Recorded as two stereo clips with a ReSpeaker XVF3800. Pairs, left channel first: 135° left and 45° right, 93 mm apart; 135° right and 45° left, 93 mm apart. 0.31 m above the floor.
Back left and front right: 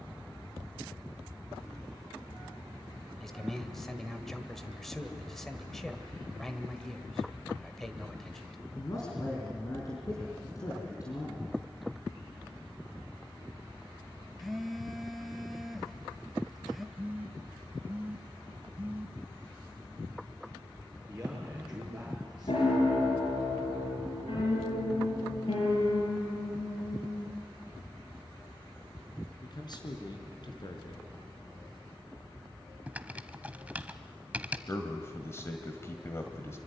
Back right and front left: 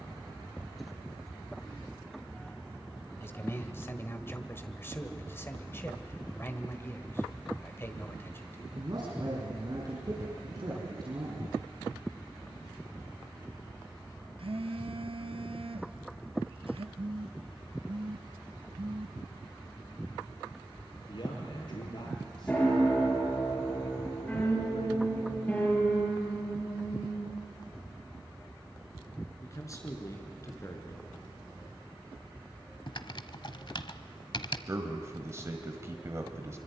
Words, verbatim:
His command sending out jumpers in pursuit of the descending ship rang in my ears, but I paid no attention to it. You must play an American ticket to perfect tomorrow. Smoothly to Ferryville. Fervor for the sake of keeping up the distance.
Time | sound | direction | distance
3.2 | a man speaking | 145° right | 1.5 m
8.7 | a man speaking | 85° left | 4.5 m
14.4 | a phone buzzing | 45° left | 1.4 m
17.0 | a phone buzzing | 25° left | 1.8 m
21.1 | a man speaking | 120° right | 7 m
22.5 | a piano | 155° left | 6.5 m
29.4 | a man speaking | 170° left | 4 m
32.9 | typing on a keyboard | 115° right | 1.0 m
34.7 | a man speaking | 90° left | 1.5 m